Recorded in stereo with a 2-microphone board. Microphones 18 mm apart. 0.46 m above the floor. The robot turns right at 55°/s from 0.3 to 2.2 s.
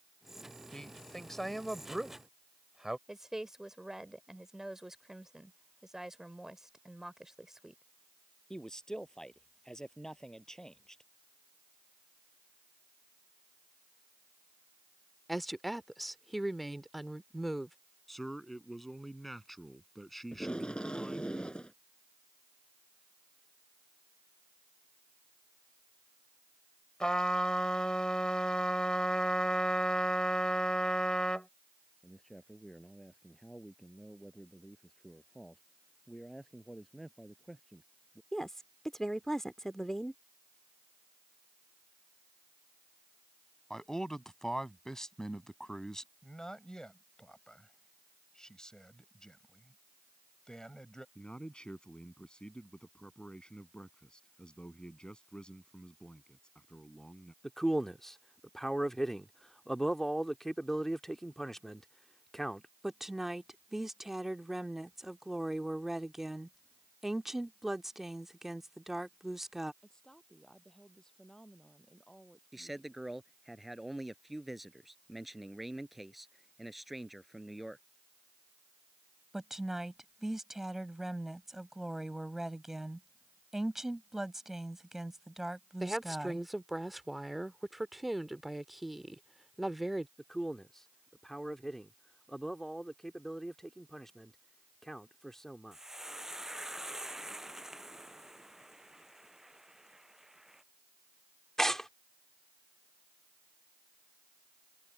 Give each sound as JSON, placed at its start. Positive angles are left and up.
{"t": 0.7, "sound": "a man speaking", "azimuth_deg": 125}
{"t": 3.1, "sound": "a woman speaking", "side_deg": -30}
{"t": 8.5, "sound": "a man speaking", "side_deg": 35}
{"t": 15.3, "sound": "a woman speaking", "side_deg": 0}
{"t": 18.1, "sound": "a man speaking", "side_deg": 10}
{"t": 20.3, "sound": "tape being pulled", "side_deg": 70}
{"t": 27.0, "sound": "a trumpet", "side_deg": 45}
{"t": 32.0, "sound": "a man speaking", "side_deg": 25}
{"t": 38.3, "sound": "a woman speaking", "side_deg": 25}
{"t": 43.7, "sound": "a man speaking", "side_deg": 30}
{"t": 46.2, "sound": "a man speaking", "side_deg": 45}
{"t": 51.1, "sound": "a man speaking", "side_deg": 60}
{"t": 57.4, "sound": "a man speaking", "side_deg": 20}
{"t": 62.8, "sound": "a woman speaking", "side_deg": -20}
{"t": 69.8, "sound": "a woman speaking", "side_deg": 35}
{"t": 72.5, "sound": "a man speaking", "side_deg": -5}
{"t": 79.3, "sound": "a woman speaking", "side_deg": -20}
{"t": 85.8, "sound": "a woman speaking", "side_deg": -10}
{"t": 90.2, "sound": "a man speaking", "side_deg": 20}
{"t": 95.7, "sound": "frying", "side_deg": -25}
{"t": 101.6, "sound": "tearing paper", "side_deg": 25}